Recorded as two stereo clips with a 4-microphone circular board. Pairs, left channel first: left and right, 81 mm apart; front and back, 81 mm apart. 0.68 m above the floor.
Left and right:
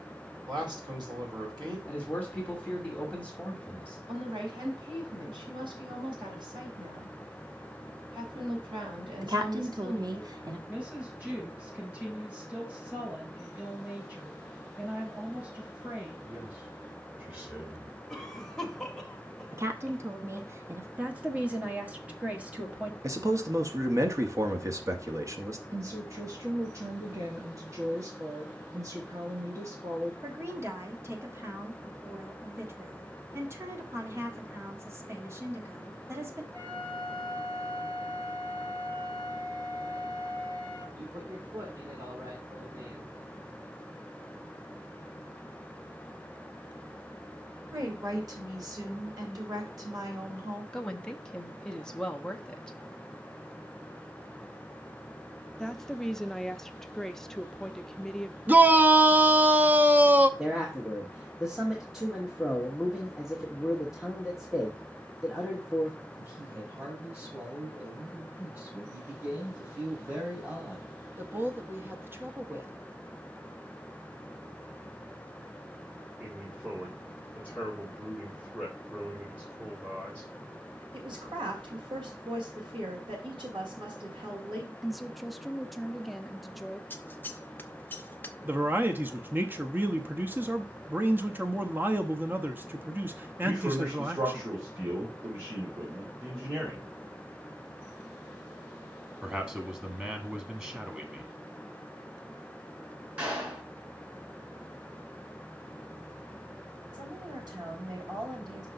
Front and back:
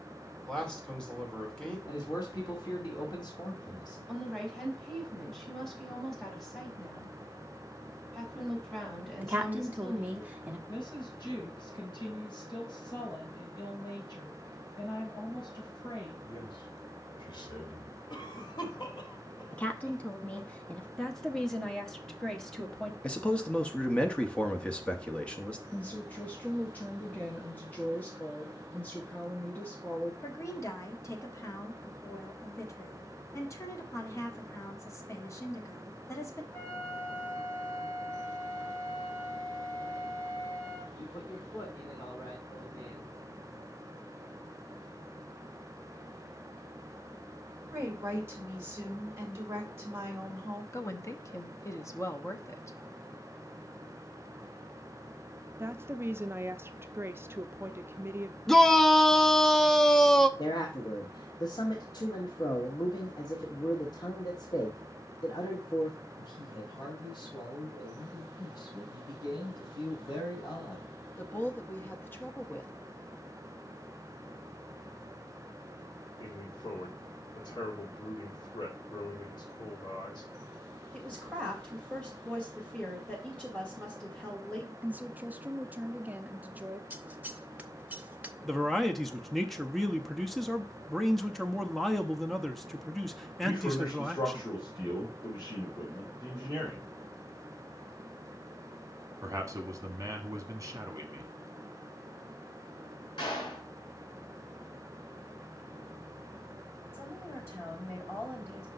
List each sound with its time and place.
0.5 s a man speaking: 75° right, 2.5 m
1.9 s a man speaking: 10° left, 1.8 m
4.1 s a woman speaking: 85° right, 3 m
9.2 s a woman speaking: 110° right, 1.2 m
10.7 s a woman speaking: 20° right, 4 m
16.2 s a man speaking: 20° right, 2.5 m
18.1 s a cough: 5° left, 1.7 m
19.5 s a woman speaking: 60° right, 0.8 m
21.0 s a woman speaking: 70° right, 1.0 m
23.0 s a man speaking: 70° right, 0.9 m
25.7 s a woman speaking: 65° right, 1.4 m
30.2 s a woman speaking: 40° right, 1.5 m
36.5 s a flute: 60° right, 2.5 m
40.9 s a man speaking: 55° right, 1.8 m
47.7 s a woman speaking: 125° right, 2 m
50.7 s a woman speaking: 15° left, 0.8 m
55.6 s a woman speaking: 170° left, 0.5 m
58.5 s a shout: 75° right, 0.5 m
60.4 s a man speaking: 5° right, 1.1 m
66.2 s a man speaking: 30° right, 4 m
71.2 s a woman speaking: 50° right, 0.9 m
76.2 s a man speaking: 20° right, 2 m
80.9 s a woman speaking: 75° right, 2.5 m
84.8 s a woman speaking: straight behind, 0.5 m
86.9 s scissors: 130° left, 0.6 m
88.5 s a man speaking: 85° right, 0.6 m
93.4 s a man speaking: 40° right, 3 m
99.2 s a man speaking: 160° right, 1.4 m
103.2 s a clap: 20° right, 3.5 m
106.9 s a woman speaking: 60° right, 5 m